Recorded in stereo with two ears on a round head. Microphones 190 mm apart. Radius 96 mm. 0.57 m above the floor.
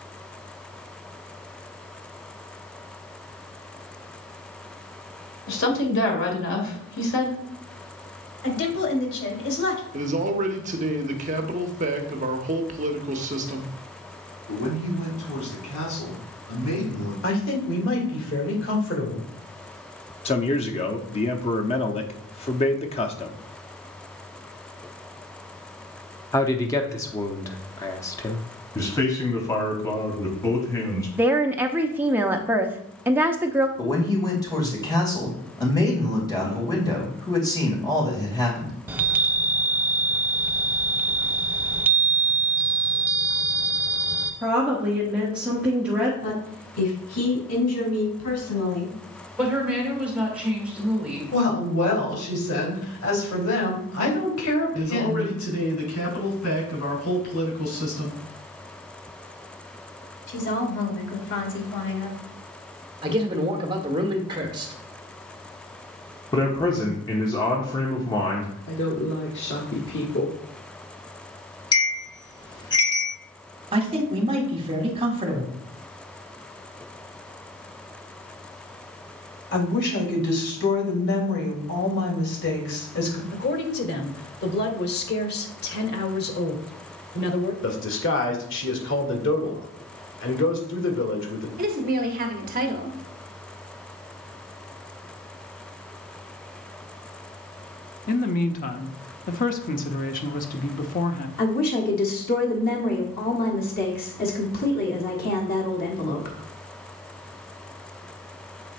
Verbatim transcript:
There's something there, right enough, he said. It is already today the capital fact of our whole political system. But when he went towards the castle, a maiden looked... I think we might be fairly comfortable. Some years ago, the Emperor Menelik forbade the custom. How did he get this wound? I asked him. He's facing the fire cloud with both hands. They are in every female at birth, and as the girl... But when he went towards the castle, a maiden looked out of a window who had seen all that had happened. Probably it meant something dreadful. If he injured me personally. But her manner was not changed in the least. Well, well, she said, as for them, I don't care a It's already today the capital fact of our whole political system. She's all hungry when Franzi flying up. I get up and walk about the room and curse. But at present, in his odd frame of mind, I don't like shoppy people. I think we might be fairly comfortable. I wish I could destroy the memory of all my mistakes. As according to them, the blood was scarce ten hours old. In other words, thus disguised, she is called the Dodel, and goes through the village with it. It isn't merely having a title. In the meantime, the first consideration was to be beforehand. I wish I could destroy the memory of all my mistakes as completely as I can that old envelope.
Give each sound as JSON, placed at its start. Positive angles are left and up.
{"t": 5.5, "sound": "a woman speaking", "side_deg": 65, "distance_m": 2.5}
{"t": 8.4, "sound": "a woman speaking", "side_deg": 55, "distance_m": 2.0}
{"t": 9.9, "sound": "a man speaking", "side_deg": -35, "distance_m": 0.9}
{"t": 14.5, "sound": "a man speaking", "side_deg": 80, "distance_m": 4.5}
{"t": 17.2, "sound": "a man speaking", "side_deg": 65, "distance_m": 2.5}
{"t": 20.2, "sound": "a man speaking", "side_deg": 30, "distance_m": 0.8}
{"t": 26.3, "sound": "a man speaking", "side_deg": 15, "distance_m": 0.7}
{"t": 28.8, "sound": "a man speaking", "side_deg": 15, "distance_m": 1.3}
{"t": 31.2, "sound": "a woman speaking", "side_deg": -10, "distance_m": 0.7}
{"t": 33.8, "sound": "a man speaking", "side_deg": 20, "distance_m": 2.5}
{"t": 38.9, "sound": "a chime", "side_deg": -10, "distance_m": 0.5}
{"t": 44.4, "sound": "a woman speaking", "side_deg": -5, "distance_m": 1.4}
{"t": 46.2, "sound": "a woman speaking", "side_deg": 75, "distance_m": 4.0}
{"t": 49.4, "sound": "a woman speaking", "side_deg": -5, "distance_m": 2.0}
{"t": 51.3, "sound": "a woman speaking", "side_deg": 70, "distance_m": 3.5}
{"t": 54.7, "sound": "a man speaking", "side_deg": 80, "distance_m": 4.5}
{"t": 60.3, "sound": "a woman speaking", "side_deg": 60, "distance_m": 2.0}
{"t": 63.0, "sound": "a man speaking", "side_deg": -25, "distance_m": 1.4}
{"t": 66.3, "sound": "a man speaking", "side_deg": 20, "distance_m": 1.1}
{"t": 68.7, "sound": "a woman speaking", "side_deg": 55, "distance_m": 1.2}
{"t": 71.7, "sound": "a bell", "side_deg": 20, "distance_m": 1.3}
{"t": 73.7, "sound": "a man speaking", "side_deg": -25, "distance_m": 1.7}
{"t": 79.5, "sound": "a woman speaking", "side_deg": 60, "distance_m": 3.0}
{"t": 83.3, "sound": "a woman speaking", "side_deg": 50, "distance_m": 1.3}
{"t": 87.6, "sound": "a man speaking", "side_deg": 65, "distance_m": 1.8}
{"t": 91.6, "sound": "a woman speaking", "side_deg": -40, "distance_m": 1.2}
{"t": 98.1, "sound": "a woman speaking", "side_deg": 40, "distance_m": 0.8}
{"t": 101.4, "sound": "a woman speaking", "side_deg": 45, "distance_m": 1.5}